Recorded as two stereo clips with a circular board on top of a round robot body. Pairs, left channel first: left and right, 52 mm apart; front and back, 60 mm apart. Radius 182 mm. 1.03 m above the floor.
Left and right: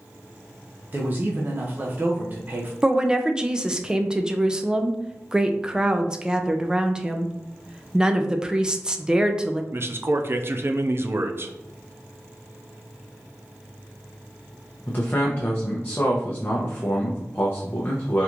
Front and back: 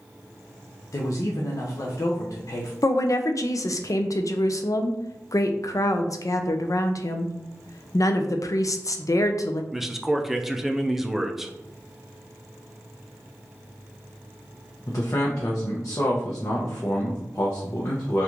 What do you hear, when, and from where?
0.9 s a man speaking: 35° right, 0.5 m
2.8 s a woman speaking: 15° right, 0.6 m
9.7 s a man speaking: 100° right, 0.6 m
14.9 s a man speaking: 35° left, 0.7 m